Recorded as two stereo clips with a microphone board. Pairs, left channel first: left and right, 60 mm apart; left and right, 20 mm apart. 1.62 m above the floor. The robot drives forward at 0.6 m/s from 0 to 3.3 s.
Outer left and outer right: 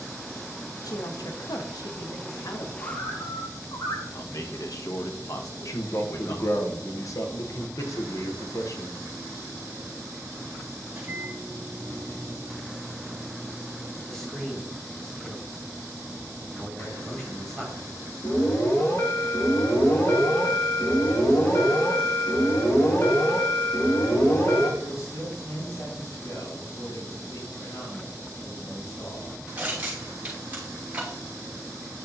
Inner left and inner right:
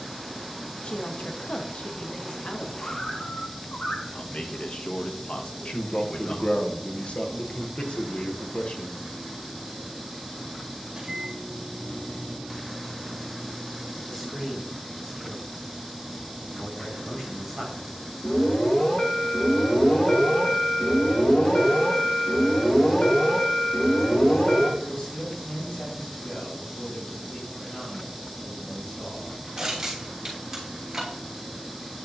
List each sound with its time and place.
0.8 s a woman speaking: 65° left (ahead or behind), 1.1 m; by 2.7 s 55° left (ahead or behind), 1.2 m
2.8 s a bird: 80° left, 1.7 m; by 4.0 s 75° left (ahead or behind), 1.7 m
4.1 s a man speaking: 65° left (ahead or behind), 0.8 m
5.7 s a man speaking: 60° left (ahead or behind), 0.9 m
10.9 s a microwave: 40° right (ahead or behind), 2 m
14.1 s a man speaking: 5° left (ahead or behind), 3.5 m
18.2 s an alarm: 50° left (ahead or behind), 1.8 m
24.8 s a man speaking: 50° left (ahead or behind), 5 m
29.6 s crushing: 20° right (ahead or behind), 3 m